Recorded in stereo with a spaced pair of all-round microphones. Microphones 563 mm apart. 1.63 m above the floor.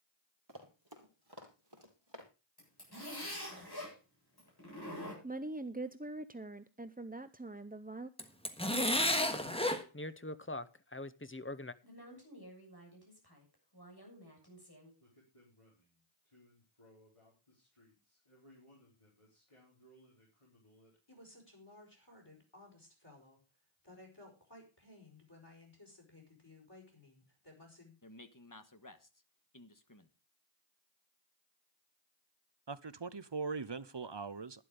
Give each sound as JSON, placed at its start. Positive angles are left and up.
{"t": 0.5, "sound": "running footsteps", "side_deg": -35, "distance_m": 3.0}
{"t": 2.6, "sound": "a zipper", "side_deg": 40, "distance_m": 8.0}
{"t": 5.2, "sound": "a woman speaking", "side_deg": -15, "distance_m": 0.5}
{"t": 8.2, "sound": "a zipper", "side_deg": 10, "distance_m": 1.4}
{"t": 9.9, "sound": "a man speaking", "side_deg": 20, "distance_m": 0.8}
{"t": 11.8, "sound": "a woman speaking", "side_deg": 40, "distance_m": 7.0}
{"t": 15.0, "sound": "a man speaking", "side_deg": 70, "distance_m": 4.5}
{"t": 21.1, "sound": "a woman speaking", "side_deg": 45, "distance_m": 5.5}
{"t": 28.0, "sound": "a man speaking", "side_deg": 35, "distance_m": 1.4}
{"t": 32.7, "sound": "a man speaking", "side_deg": -50, "distance_m": 0.7}